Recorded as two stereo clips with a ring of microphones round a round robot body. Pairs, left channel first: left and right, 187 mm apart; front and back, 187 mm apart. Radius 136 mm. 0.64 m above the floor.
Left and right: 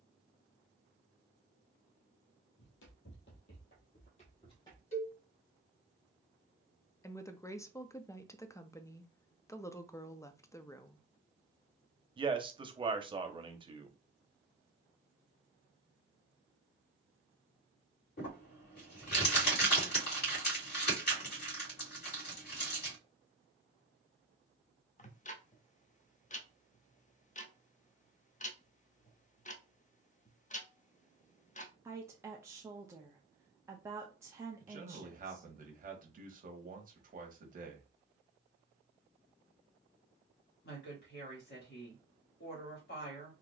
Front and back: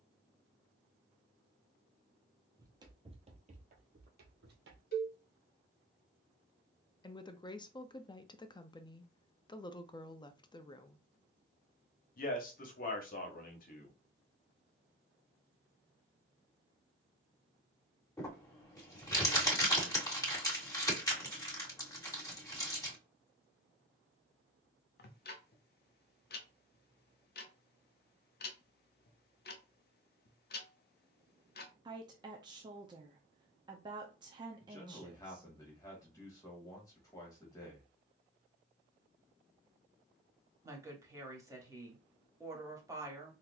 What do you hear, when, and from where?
2.6 s running footsteps: 105° left, 1.2 m; by 4.8 s 170° left, 1.4 m
4.9 s a cowbell: 35° left, 1.8 m
7.0 s a woman speaking: 35° left, 0.5 m
12.2 s a man speaking: 30° right, 1.0 m
18.2 s crumpling: 70° left, 2.5 m
25.0 s ticking: 35° left, 0.8 m
31.9 s a woman speaking: 150° right, 0.5 m
34.6 s a man speaking: 70° right, 1.3 m
40.6 s a woman speaking: 110° left, 1.9 m